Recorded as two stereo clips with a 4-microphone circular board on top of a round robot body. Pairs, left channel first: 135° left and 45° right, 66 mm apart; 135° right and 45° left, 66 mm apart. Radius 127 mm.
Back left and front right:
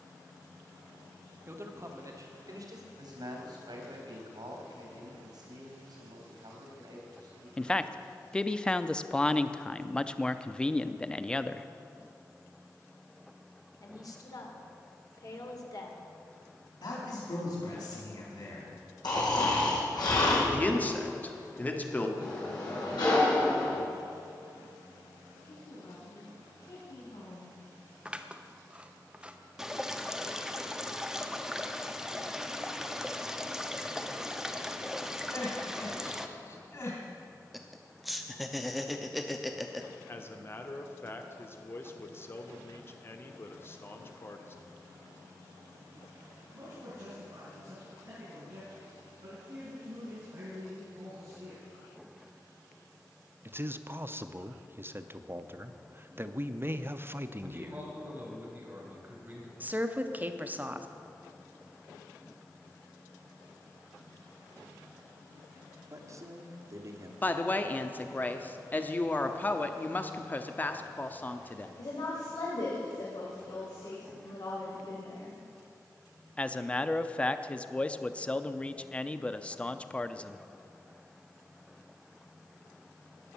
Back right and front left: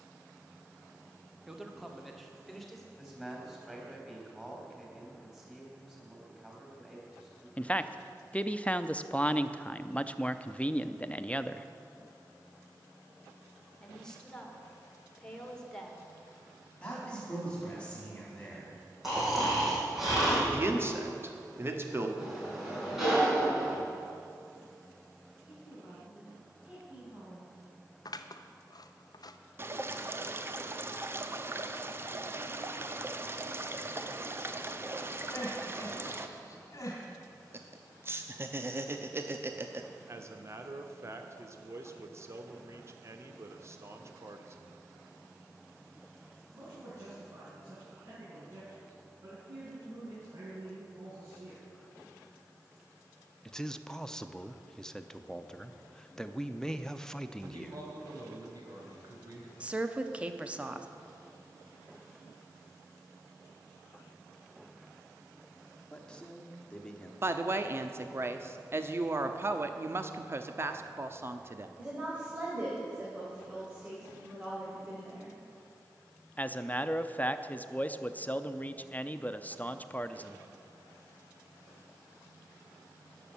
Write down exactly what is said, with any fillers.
Filter combination finishes. This man, despite not being called Canadian, conceived some of the counter-Canadianism. In fact, Bibby found the spawning time much more convenient than any other. And he stood up, pale as death. That is Rosegrass singing out there. The insect in its building. As a matter of fact, his voice would seldom reach any but a staunch partisan. Much more justified in such pathetic objections, but appears to move entirely in false sphere. It is possible, he said to Walter, that we may have fighting here. Serve with caper sauce. By the way, answered Grace, as you are a poet, you must compose a basketball song today. Is it not splendid, said wealthy gold statesman who had already been there. As a matter of fact, his voice would seldom reach any but a staunch partisan.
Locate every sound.
1.5 s a man speaking: 35° right, 1.4 m; by 2.9 s 50° right, 2.5 m
3.0 s a man speaking: 35° right, 4 m
7.6 s a man speaking: 170° right, 0.7 m
13.8 s a woman speaking: 145° left, 2.5 m
16.8 s a man speaking: 150° left, 4.5 m
19.0 s snoring: 130° left, 4.5 m
20.5 s a man speaking: 80° left, 1.8 m
22.2 s a sliding door: 130° left, 5.5 m
25.5 s a woman speaking: 120° left, 5.5 m
28.1 s scissors: 120° right, 0.7 m
29.6 s dripping: 35° left, 1.0 m
35.3 s crying: straight behind, 2.5 m
37.5 s laughter: 45° left, 0.9 m
40.1 s a man speaking: 85° left, 1.5 m
46.5 s a man speaking: straight ahead, 6 m
53.5 s a man speaking: 60° right, 0.8 m
57.4 s a man speaking: 20° left, 3.5 m
59.6 s a woman speaking: 10° right, 1.1 m
65.9 s a man speaking: 60° right, 1.7 m
67.2 s a woman speaking: 80° left, 0.9 m
71.8 s a woman speaking: 115° left, 2.5 m
76.4 s a man speaking: 170° right, 0.7 m